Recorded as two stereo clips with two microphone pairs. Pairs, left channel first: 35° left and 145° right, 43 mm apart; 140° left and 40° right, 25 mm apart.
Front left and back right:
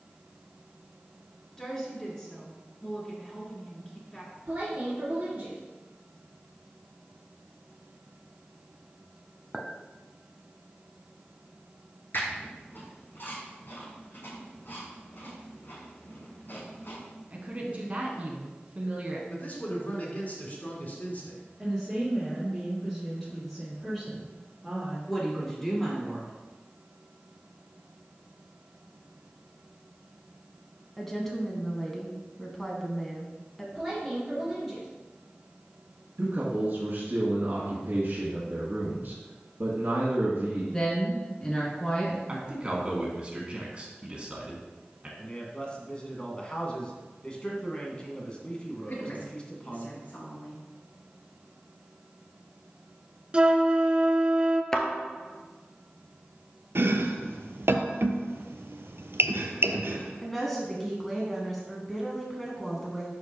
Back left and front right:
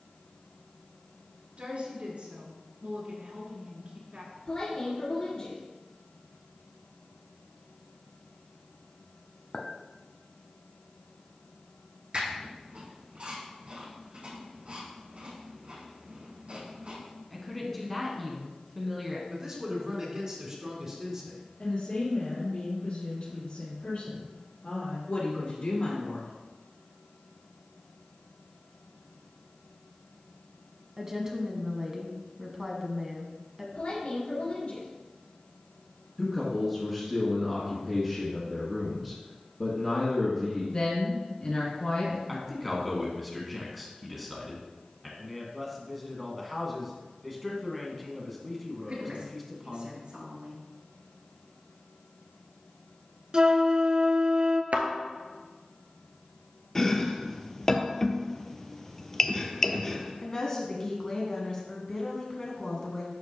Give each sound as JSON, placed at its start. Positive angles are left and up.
{"t": 1.6, "sound": "a woman speaking", "azimuth_deg": -35, "distance_m": 2.5}
{"t": 4.5, "sound": "a woman speaking", "azimuth_deg": 180, "distance_m": 1.9}
{"t": 9.5, "sound": "a clink", "azimuth_deg": 145, "distance_m": 0.6}
{"t": 12.1, "sound": "a squeak", "azimuth_deg": 5, "distance_m": 2.5}
{"t": 17.3, "sound": "a woman speaking", "azimuth_deg": -140, "distance_m": 1.2}
{"t": 19.3, "sound": "a man speaking", "azimuth_deg": 20, "distance_m": 2.0}
{"t": 21.6, "sound": "a woman speaking", "azimuth_deg": 125, "distance_m": 3.0}
{"t": 25.1, "sound": "a woman speaking", "azimuth_deg": 120, "distance_m": 3.5}
{"t": 31.0, "sound": "a woman speaking", "azimuth_deg": -30, "distance_m": 1.1}
{"t": 33.7, "sound": "a woman speaking", "azimuth_deg": 140, "distance_m": 3.5}
{"t": 36.2, "sound": "a man speaking", "azimuth_deg": -140, "distance_m": 1.9}
{"t": 40.7, "sound": "a woman speaking", "azimuth_deg": 105, "distance_m": 1.8}
{"t": 42.3, "sound": "a man speaking", "azimuth_deg": -130, "distance_m": 1.6}
{"t": 45.2, "sound": "a man speaking", "azimuth_deg": 55, "distance_m": 1.4}
{"t": 48.9, "sound": "a woman speaking", "azimuth_deg": 0, "distance_m": 2.5}
{"t": 53.3, "sound": "a flute", "azimuth_deg": -85, "distance_m": 0.5}
{"t": 54.7, "sound": "a thud", "azimuth_deg": -35, "distance_m": 0.9}
{"t": 56.8, "sound": "chopping", "azimuth_deg": -150, "distance_m": 0.7}
{"t": 60.2, "sound": "a woman speaking", "azimuth_deg": 115, "distance_m": 1.1}